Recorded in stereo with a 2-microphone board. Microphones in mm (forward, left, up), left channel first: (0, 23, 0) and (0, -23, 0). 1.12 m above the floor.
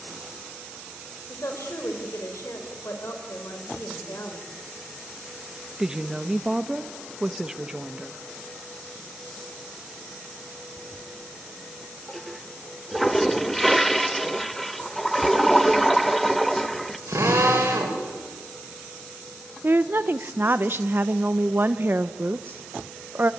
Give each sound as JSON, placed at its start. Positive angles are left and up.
{"t": 1.3, "sound": "a woman speaking", "side_deg": 75, "distance_m": 4.0}
{"t": 5.8, "sound": "a woman speaking", "side_deg": -15, "distance_m": 1.3}
{"t": 10.8, "sound": "a toilet flushing", "side_deg": 5, "distance_m": 1.1}
{"t": 17.1, "sound": "a drill", "side_deg": -85, "distance_m": 5.5}
{"t": 19.6, "sound": "a woman speaking", "side_deg": -45, "distance_m": 0.8}